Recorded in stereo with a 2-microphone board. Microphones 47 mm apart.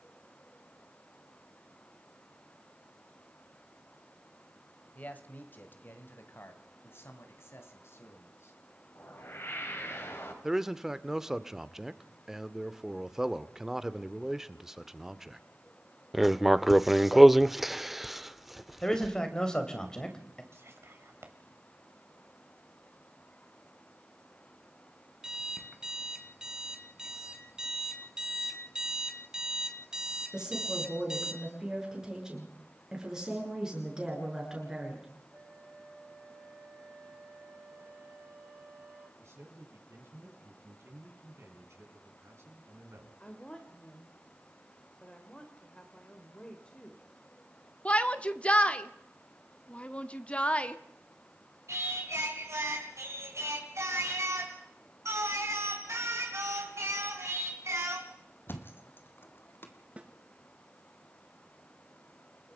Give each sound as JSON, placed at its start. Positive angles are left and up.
{"t": 5.0, "sound": "a man speaking", "side_deg": 35, "distance_m": 2.0}
{"t": 8.9, "sound": "a whoosh", "side_deg": 55, "distance_m": 3.5}
{"t": 10.4, "sound": "a man speaking", "side_deg": -10, "distance_m": 1.1}
{"t": 16.1, "sound": "writing", "side_deg": -5, "distance_m": 0.5}
{"t": 18.8, "sound": "a man speaking", "side_deg": 15, "distance_m": 3.0}
{"t": 20.5, "sound": "whispering", "side_deg": -65, "distance_m": 3.5}
{"t": 25.2, "sound": "an alarm clock", "side_deg": -15, "distance_m": 3.0}
{"t": 30.3, "sound": "a woman speaking", "side_deg": -15, "distance_m": 9.0}
{"t": 35.3, "sound": "a flute", "side_deg": -45, "distance_m": 4.5}
{"t": 39.2, "sound": "a man speaking", "side_deg": -70, "distance_m": 5.0}
{"t": 43.2, "sound": "a woman speaking", "side_deg": 20, "distance_m": 2.5}
{"t": 47.9, "sound": "a shout", "side_deg": 25, "distance_m": 1.2}
{"t": 51.7, "sound": "singing", "side_deg": -80, "distance_m": 3.5}
{"t": 58.5, "sound": "a thud", "side_deg": 50, "distance_m": 1.9}
{"t": 60.0, "sound": "a snare drum", "side_deg": -25, "distance_m": 1.7}